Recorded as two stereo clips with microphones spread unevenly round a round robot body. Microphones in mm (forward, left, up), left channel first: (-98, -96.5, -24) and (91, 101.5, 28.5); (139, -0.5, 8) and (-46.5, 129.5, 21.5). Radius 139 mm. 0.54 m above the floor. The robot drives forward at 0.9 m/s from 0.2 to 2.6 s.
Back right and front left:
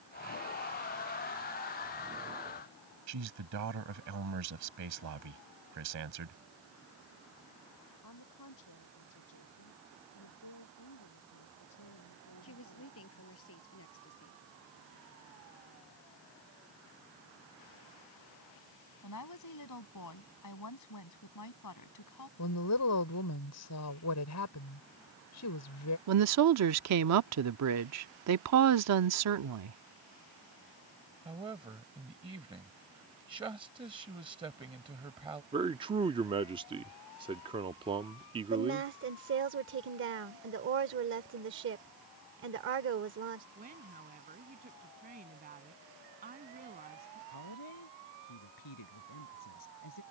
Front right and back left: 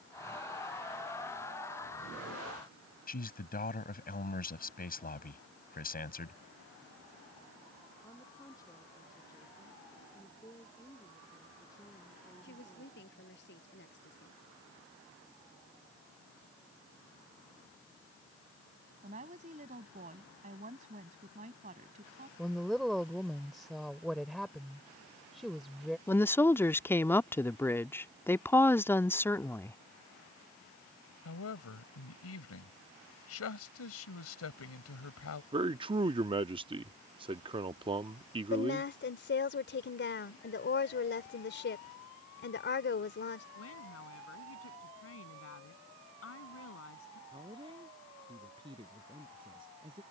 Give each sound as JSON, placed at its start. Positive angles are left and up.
{"t": 3.1, "sound": "a man speaking", "azimuth_deg": 15}
{"t": 8.0, "sound": "a woman speaking", "azimuth_deg": -115}
{"t": 12.4, "sound": "a woman speaking", "azimuth_deg": -90}
{"t": 19.0, "sound": "a woman speaking", "azimuth_deg": -150}
{"t": 22.4, "sound": "a woman speaking", "azimuth_deg": -125}
{"t": 26.1, "sound": "a woman speaking", "azimuth_deg": 40}
{"t": 31.2, "sound": "a woman speaking", "azimuth_deg": -30}
{"t": 35.5, "sound": "a man speaking", "azimuth_deg": 115}
{"t": 38.5, "sound": "a woman speaking", "azimuth_deg": -5}
{"t": 43.5, "sound": "a woman speaking", "azimuth_deg": -15}
{"t": 47.3, "sound": "a woman speaking", "azimuth_deg": -140}